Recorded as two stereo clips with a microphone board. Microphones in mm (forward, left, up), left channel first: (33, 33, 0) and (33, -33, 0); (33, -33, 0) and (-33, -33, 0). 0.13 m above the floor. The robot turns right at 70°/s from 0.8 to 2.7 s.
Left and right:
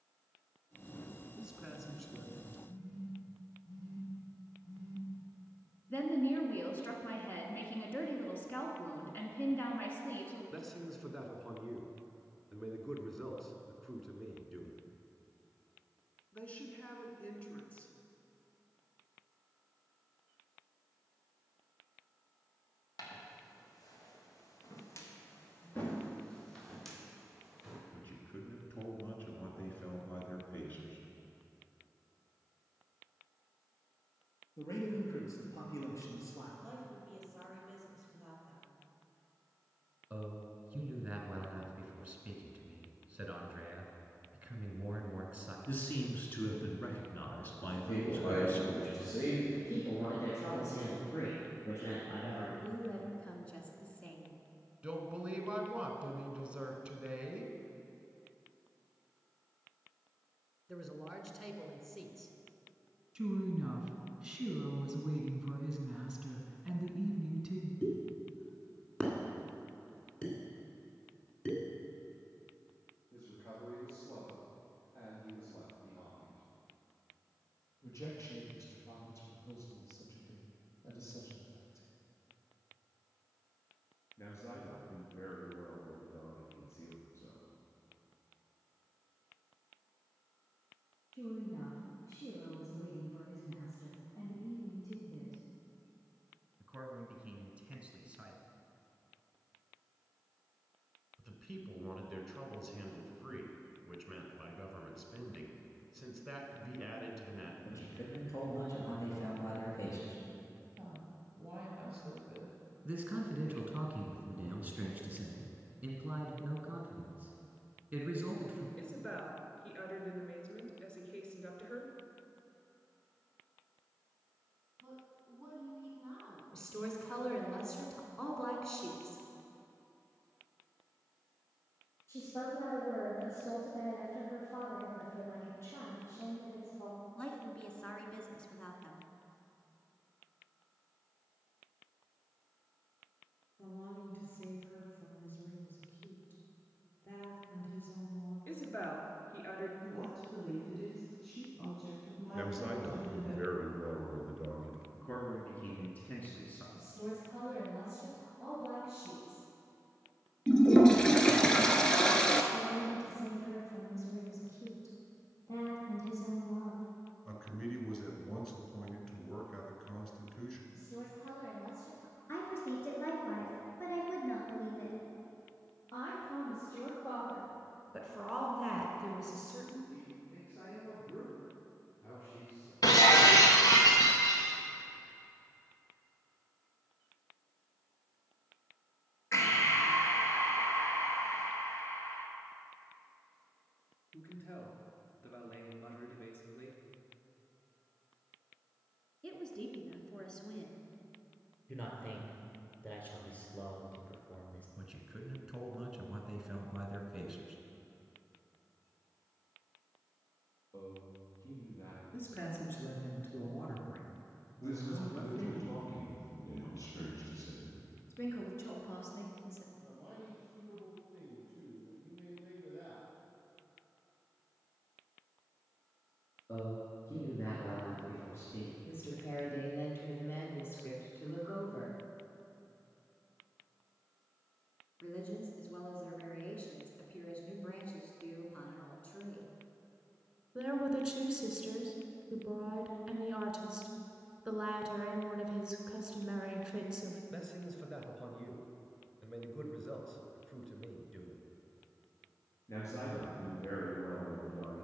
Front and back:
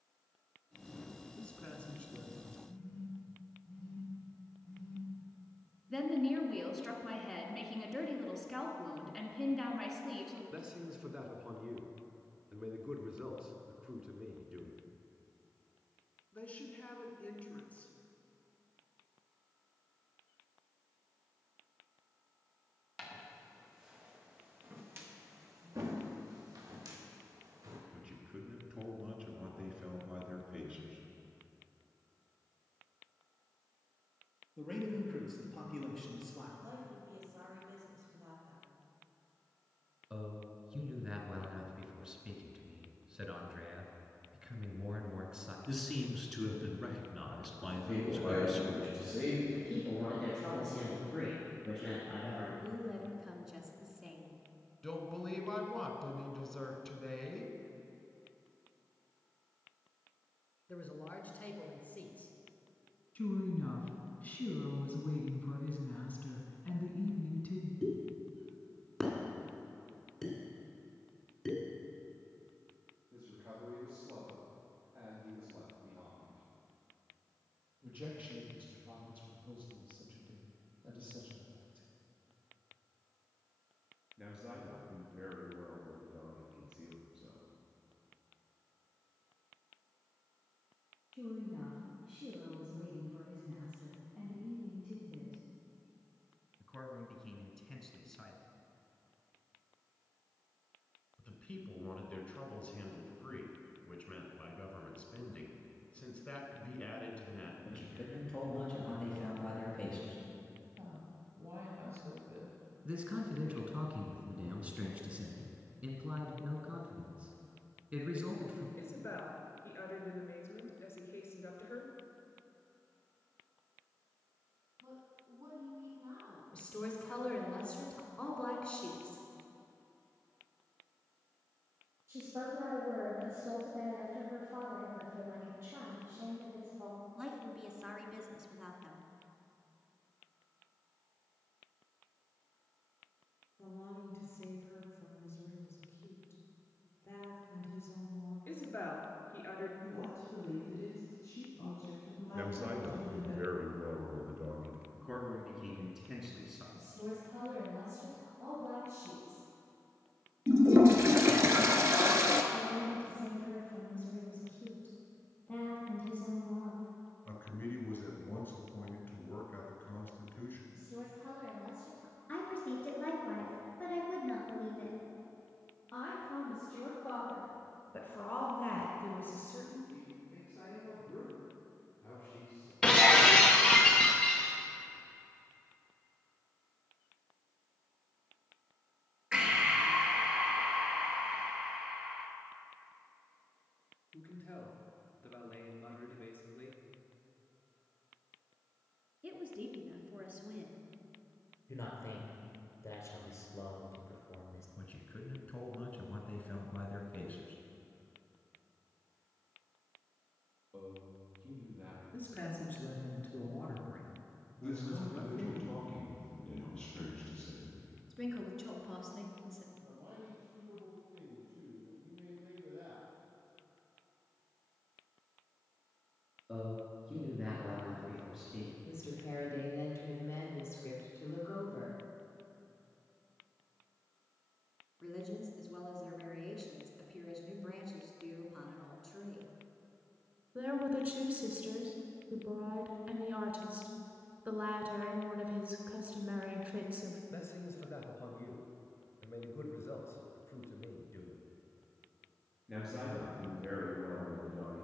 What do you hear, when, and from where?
1.4 s a man speaking: 35° right, 1.1 m; by 2.6 s 45° left, 1.1 m
2.7 s a phone buzzing: 75° left, 3.5 m; by 5.1 s 80° left, 3.5 m
5.9 s a woman speaking: 90° left, 1.3 m
10.5 s a man speaking: 170° left, 1.0 m
16.3 s a woman speaking: 45° left, 1.3 m
23.0 s footsteps: 90° left, 3.5 m; by 27.8 s 175° right, 4 m
27.9 s a man speaking: 125° left, 1.7 m
34.6 s a man speaking: 90° left, 2.5 m
36.6 s a woman speaking: 175° right, 3.5 m
40.1 s a man speaking: 125° right, 1.3 m
45.7 s a man speaking: 95° left, 1.3 m
47.6 s a man speaking: 90° left, 3.5 m
49.5 s a man speaking: 80° left, 2 m
52.6 s a woman speaking: 115° left, 1.2 m
54.8 s a woman speaking: 75° right, 1.0 m
60.7 s a man speaking: 5° left, 1.2 m
63.1 s a woman speaking: 20° right, 1.6 m
67.8 s a pop: 85° left, 1.7 m
73.1 s a man speaking: 145° left, 3 m
77.8 s a man speaking: 125° left, 3 m
84.2 s a man speaking: 110° left, 1.6 m
91.1 s a woman speaking: 110° left, 3 m
96.6 s a man speaking: 70° right, 1.1 m
101.2 s a man speaking: straight ahead, 1.4 m
107.6 s a man speaking: 80° left, 3.5 m
110.8 s a woman speaking: 165° right, 3 m
112.8 s a man speaking: 135° right, 1.6 m
118.8 s a woman speaking: 20° left, 1.7 m
124.8 s a woman speaking: 165° right, 3.5 m
126.5 s a woman speaking: 30° left, 1.2 m
132.1 s a woman speaking: 135° left, 3.5 m
137.2 s a woman speaking: 125° left, 1.1 m
143.6 s a woman speaking: 40° left, 2.5 m
148.5 s a woman speaking: 45° left, 1.8 m
149.8 s a woman speaking: 5° left, 3 m
152.3 s a man speaking: 170° right, 1.4 m
154.9 s a man speaking: 105° left, 1.3 m
156.8 s a woman speaking: 165° right, 2.5 m
160.5 s a toilet flushing: 165° left, 0.8 m
162.5 s a woman speaking: 65° left, 3 m
167.2 s a man speaking: 10° left, 1.7 m
170.7 s a woman speaking: 105° left, 3 m
172.3 s a woman speaking: 60° left, 2.5 m
175.9 s a woman speaking: 65° left, 3.5 m
177.9 s a woman speaking: straight ahead, 1.2 m
179.9 s a man speaking: 45° left, 2.5 m
182.8 s breaking glass: 80° left, 1.4 m
189.3 s breathing: 110° left, 1.3 m
194.1 s a man speaking: 50° left, 1.7 m
199.2 s a woman speaking: 150° left, 1.3 m
201.7 s a man speaking: 25° left, 2 m
204.8 s a man speaking: 20° right, 1.3 m
210.7 s a man speaking: 125° left, 3 m
212.1 s a man speaking: 50° left, 2 m
214.6 s a man speaking: 80° left, 3 m
218.1 s a woman speaking: 90° left, 1.9 m
219.7 s a man speaking: 170° right, 2.5 m
226.5 s a man speaking: 100° left, 2.5 m
228.8 s a woman speaking: 40° left, 3 m
235.0 s a woman speaking: 85° left, 1.4 m
240.6 s a woman speaking: 150° right, 1.2 m
247.3 s a man speaking: 5° left, 1.5 m
252.7 s a man speaking: 100° left, 2.5 m